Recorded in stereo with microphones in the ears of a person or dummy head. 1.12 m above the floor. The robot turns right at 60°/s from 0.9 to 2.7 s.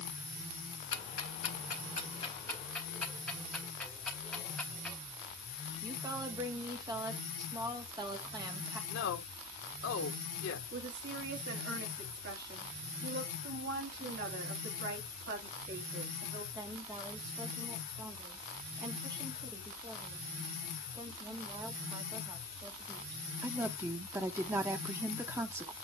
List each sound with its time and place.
0.9 s ticking: 70° left (ahead or behind), 2 m; by 5.0 s centre (ahead or behind), 2 m
5.8 s a woman speaking: 25° right (ahead or behind), 2 m
8.9 s a woman speaking: 70° left (ahead or behind), 1.4 m
10.7 s a woman speaking: 60° right (ahead or behind), 2.5 m
16.6 s a woman speaking: 25° right (ahead or behind), 1.8 m
23.4 s a woman speaking: 15° right (ahead or behind), 0.5 m